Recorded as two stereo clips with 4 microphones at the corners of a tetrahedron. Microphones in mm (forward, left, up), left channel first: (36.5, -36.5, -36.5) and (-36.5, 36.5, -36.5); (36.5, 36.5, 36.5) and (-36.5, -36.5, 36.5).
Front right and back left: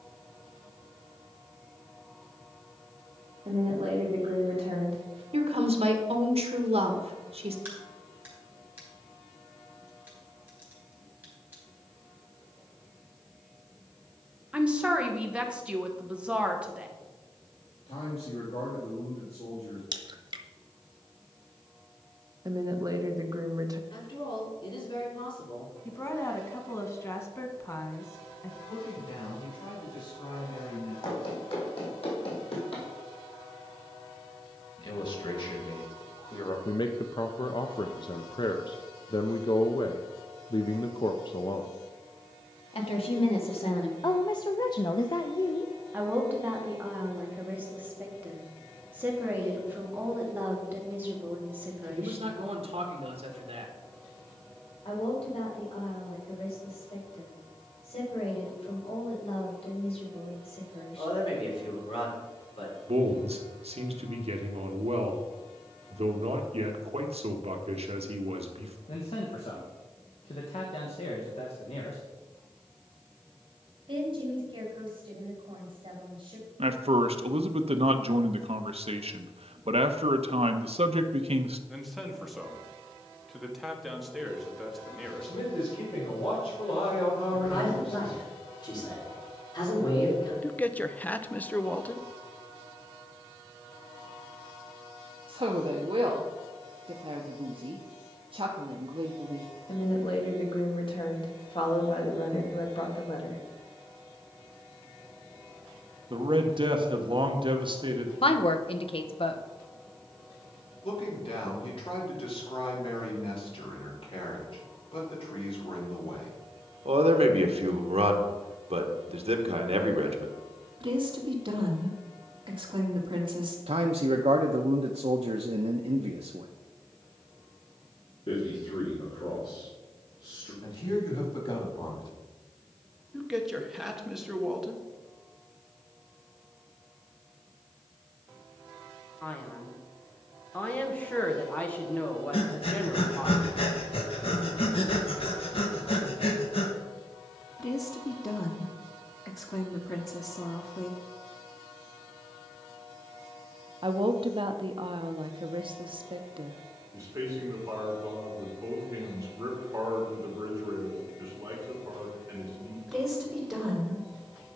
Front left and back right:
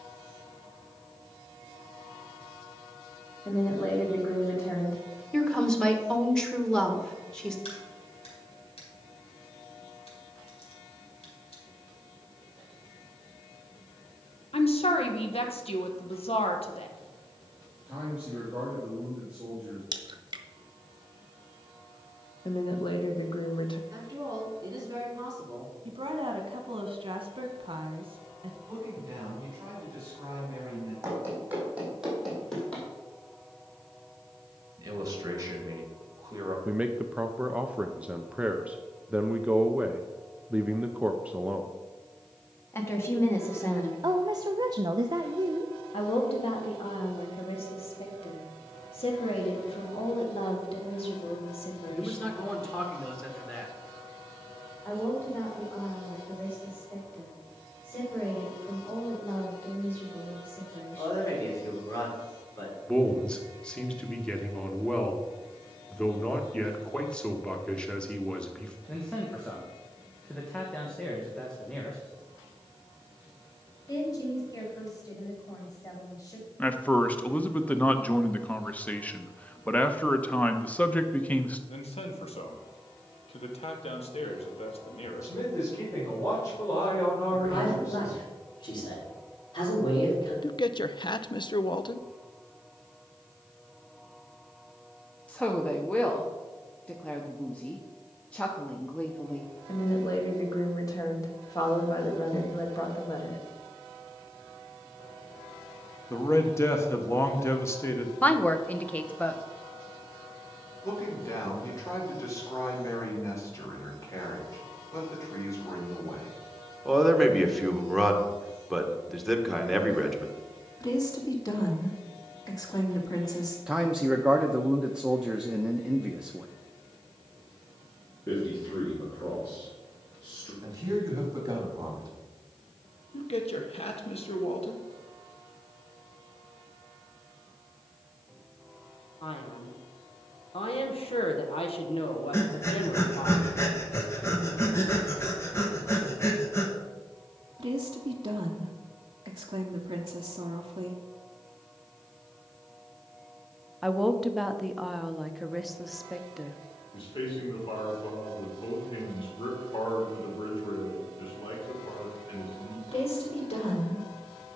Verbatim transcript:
A minute later the groom returned. "Here comes my own true love," she said. "I'm sorry we vexed you at the bazaar today." Times he regarded the wounded soldiers. A minute later the groom returned. "After all, it is very possible." He brought out a couple of Strasbourg pies. And looking down, he tried to describe every minute. Illustration made clear up. We make the proper offerings and prayers. Then we go away, leaving the corpse alone. After a few minutes of silence. "Oh, Mister Reginald, is that you?" I walked about the aisle like a restless spectre, separated from all it loved and miserable in the separation. You must not go on talking to us after that. I walked about the aisle like a restless spectre, separated from all it loved and miserable in the separation. Oh, there may be a few grunt, but... Bones seems to be getting on well, though not yet quite so buckish as he was before. Then send for some. To the tap downstairs, if that's the nearest. Then Jimmy Scarecrow stood in the corn stubble and shook. At first, Elizabeth did not join in the conversation, but after a time, the subject became... Then send for some. To the tap downstairs, if that's the nearest. Smith is keeping a watchful eye on our resources, she said. Has a way of... Did you get your hat, Mister Walton? So they will, declared the boozy, chuckling gleefully. A minute later, the groom returned, followed by the runner who had brought the letter. The Red Death had long devastated... My work indicates both. Looking down, he tried to describe Mary Nestor in her carriage, but the trees were in the way. Oh, there may be a few who run, but there's them kind in every regiment. "It is to be done," exclaimed the princess. At times he regarded the wounded soldiers in an envious way. Fifty-three across. And here you have begun upon it. You get your hat, Mister Walton? I am. I am sure that I should know what the general thought. "It is to be done," exclaimed the princess sorrowfully. I walked about the aisle like a restless spectre. He's facing the firefly with both hands gripped hard to the bridge rail, his legs apart and his knees. "It is to be done,"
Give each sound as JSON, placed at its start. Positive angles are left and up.
{"t": 3.5, "sound": "a woman speaking", "azimuth_deg": 110, "distance_m": 2.0}
{"t": 5.3, "sound": "a woman speaking", "azimuth_deg": 130, "distance_m": 1.5}
{"t": 7.7, "sound": "a crack", "azimuth_deg": 60, "distance_m": 4.0}
{"t": 14.5, "sound": "a woman speaking", "azimuth_deg": 55, "distance_m": 1.3}
{"t": 17.9, "sound": "a man speaking", "azimuth_deg": -60, "distance_m": 2.5}
{"t": 19.9, "sound": "a crack", "azimuth_deg": 180, "distance_m": 0.9}
{"t": 22.4, "sound": "a woman speaking", "azimuth_deg": 80, "distance_m": 1.2}
{"t": 23.9, "sound": "a woman speaking", "azimuth_deg": -80, "distance_m": 4.0}
{"t": 25.9, "sound": "a woman speaking", "azimuth_deg": -105, "distance_m": 1.5}
{"t": 28.7, "sound": "a man speaking", "azimuth_deg": -75, "distance_m": 4.0}
{"t": 31.0, "sound": "running footsteps", "azimuth_deg": -75, "distance_m": 4.0}
{"t": 34.8, "sound": "a man speaking", "azimuth_deg": -80, "distance_m": 2.0}
{"t": 36.6, "sound": "a man speaking", "azimuth_deg": -60, "distance_m": 0.6}
{"t": 42.7, "sound": "a woman speaking", "azimuth_deg": -20, "distance_m": 1.9}
{"t": 44.0, "sound": "a woman speaking", "azimuth_deg": -90, "distance_m": 0.5}
{"t": 45.9, "sound": "a woman speaking", "azimuth_deg": 65, "distance_m": 2.5}
{"t": 51.9, "sound": "a man speaking", "azimuth_deg": 125, "distance_m": 1.5}
{"t": 54.9, "sound": "a woman speaking", "azimuth_deg": -25, "distance_m": 4.0}
{"t": 61.0, "sound": "a man speaking", "azimuth_deg": -15, "distance_m": 3.5}
{"t": 62.9, "sound": "a man speaking", "azimuth_deg": 125, "distance_m": 1.3}
{"t": 68.9, "sound": "a man speaking", "azimuth_deg": -35, "distance_m": 1.5}
{"t": 73.9, "sound": "a woman speaking", "azimuth_deg": 100, "distance_m": 2.5}
{"t": 76.6, "sound": "a man speaking", "azimuth_deg": 120, "distance_m": 0.8}
{"t": 81.7, "sound": "a man speaking", "azimuth_deg": 45, "distance_m": 1.5}
{"t": 85.2, "sound": "a man speaking", "azimuth_deg": -15, "distance_m": 5.0}
{"t": 87.3, "sound": "a man speaking", "azimuth_deg": 5, "distance_m": 4.0}
{"t": 90.4, "sound": "a man speaking", "azimuth_deg": 25, "distance_m": 0.6}
{"t": 95.3, "sound": "a woman speaking", "azimuth_deg": 120, "distance_m": 0.9}
{"t": 99.7, "sound": "a woman speaking", "azimuth_deg": -10, "distance_m": 1.9}
{"t": 106.1, "sound": "a man speaking", "azimuth_deg": 105, "distance_m": 1.2}
{"t": 108.2, "sound": "a woman speaking", "azimuth_deg": -30, "distance_m": 0.8}
{"t": 110.8, "sound": "a man speaking", "azimuth_deg": -15, "distance_m": 3.0}
{"t": 116.8, "sound": "a man speaking", "azimuth_deg": 135, "distance_m": 1.2}
{"t": 120.8, "sound": "a woman speaking", "azimuth_deg": 95, "distance_m": 2.5}
{"t": 123.7, "sound": "a man speaking", "azimuth_deg": 140, "distance_m": 0.7}
{"t": 128.3, "sound": "a man speaking", "azimuth_deg": -20, "distance_m": 3.0}
{"t": 130.6, "sound": "a man speaking", "azimuth_deg": -80, "distance_m": 2.5}
{"t": 133.1, "sound": "a man speaking", "azimuth_deg": 50, "distance_m": 1.3}
{"t": 139.2, "sound": "a man speaking", "azimuth_deg": 30, "distance_m": 1.4}
{"t": 142.3, "sound": "breathing", "azimuth_deg": -20, "distance_m": 1.5}
{"t": 147.6, "sound": "a woman speaking", "azimuth_deg": -95, "distance_m": 0.9}
{"t": 153.8, "sound": "a woman speaking", "azimuth_deg": 135, "distance_m": 0.7}
{"t": 156.9, "sound": "a man speaking", "azimuth_deg": 75, "distance_m": 3.0}
{"t": 162.9, "sound": "a woman speaking", "azimuth_deg": 50, "distance_m": 4.5}